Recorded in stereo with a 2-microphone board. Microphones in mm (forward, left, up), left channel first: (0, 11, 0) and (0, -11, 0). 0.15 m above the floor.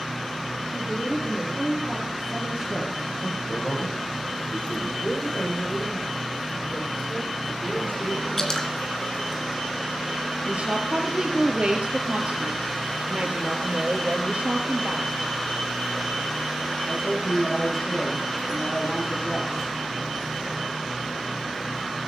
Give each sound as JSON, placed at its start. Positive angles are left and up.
{"t": 0.7, "sound": "a woman speaking", "side_deg": 5, "distance_m": 4.0}
{"t": 3.5, "sound": "a man speaking", "side_deg": 65, "distance_m": 4.5}
{"t": 5.0, "sound": "a woman speaking", "side_deg": 60, "distance_m": 8.0}
{"t": 8.4, "sound": "dripping", "side_deg": 25, "distance_m": 2.5}
{"t": 10.5, "sound": "a woman speaking", "side_deg": -60, "distance_m": 3.5}
{"t": 16.9, "sound": "a man speaking", "side_deg": 15, "distance_m": 8.5}